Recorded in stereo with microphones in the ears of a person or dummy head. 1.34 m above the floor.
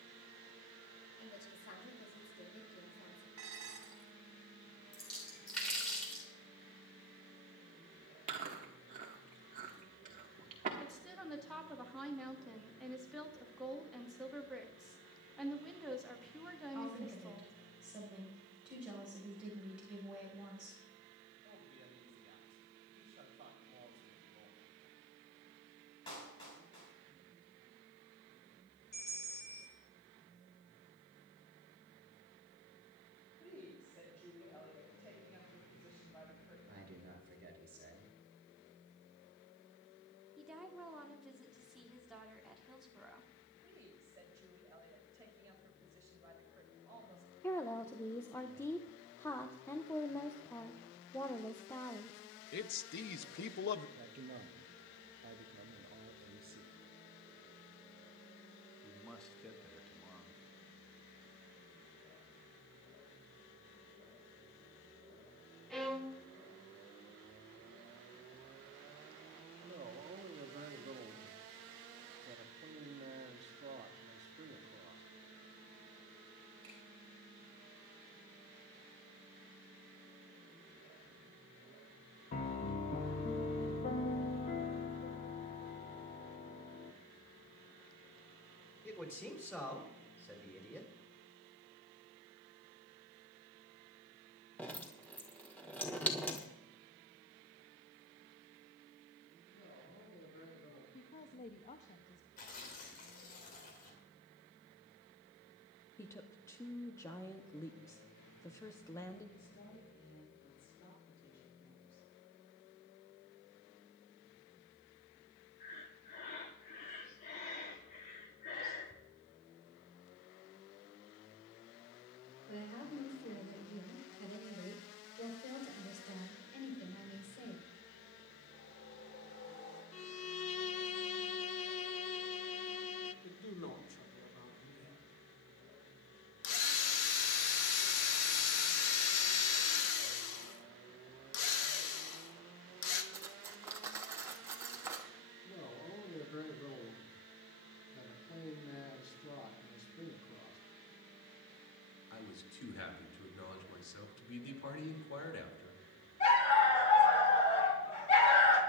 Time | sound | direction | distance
1.2 | a woman speaking | 55° left (ahead or behind) | 2.5 m
3.4 | dishes clattering | 70° right (ahead or behind) | 2.5 m
4.9 | a splash | 5° left (ahead or behind) | 3.5 m
8.3 | chewing | 40° right (ahead or behind) | 1.9 m
10.8 | a woman speaking | centre (ahead or behind) | 1.8 m
16.8 | a woman speaking | 5° right (ahead or behind) | 6 m
21.4 | a man speaking | 35° right (ahead or behind) | 3.5 m
26.1 | a clap | 30° left (ahead or behind) | 7.5 m
28.9 | a bell | 5° left (ahead or behind) | 3.5 m
33.4 | a woman speaking | 10° left (ahead or behind) | 4 m
36.7 | a man speaking | 55° right (ahead or behind) | 4 m
40.4 | a woman speaking | 5° right (ahead or behind) | 1.7 m
43.6 | a woman speaking | 20° right (ahead or behind) | 3.5 m
47.4 | a woman speaking | 10° left (ahead or behind) | 0.6 m
52.5 | a man speaking | 60° left (ahead or behind) | 0.8 m
54.0 | a man speaking | 50° right (ahead or behind) | 0.8 m
58.8 | a man speaking | 5° left (ahead or behind) | 0.9 m
65.7 | a violin | centre (ahead or behind) | 1.0 m
69.6 | a man speaking | 40° right (ahead or behind) | 1.3 m
76.6 | a finger snap | 25° right (ahead or behind) | 9 m
82.3 | a piano | 45° left (ahead or behind) | 1.2 m
88.8 | a man speaking | 5° left (ahead or behind) | 3.5 m
94.6 | dripping | 5° left (ahead or behind) | 1.9 m
99.5 | a man speaking | 60° left (ahead or behind) | 6 m
100.9 | a woman speaking | 40° left (ahead or behind) | 0.7 m
102.4 | tearing paper | 50° left (ahead or behind) | 2.5 m
106.0 | a woman speaking | 15° left (ahead or behind) | 0.9 m
109.3 | a woman speaking | 60° left (ahead or behind) | 7.5 m
115.6 | breathing | 45° left (ahead or behind) | 1.1 m
122.5 | a woman speaking | 55° left (ahead or behind) | 4 m
128.5 | a whoosh | 65° left (ahead or behind) | 4 m
129.9 | a violin | 35° left (ahead or behind) | 0.6 m
133.2 | a man speaking | 75° left (ahead or behind) | 2 m
136.4 | a drill | 85° left | 1.7 m
143.1 | cutlery clinking | 15° right (ahead or behind) | 1.1 m
145.4 | a man speaking | 50° left (ahead or behind) | 7.5 m
152.1 | a man speaking | 85° left | 3 m
156.2 | a dog barking | 35° left (ahead or behind) | 4 m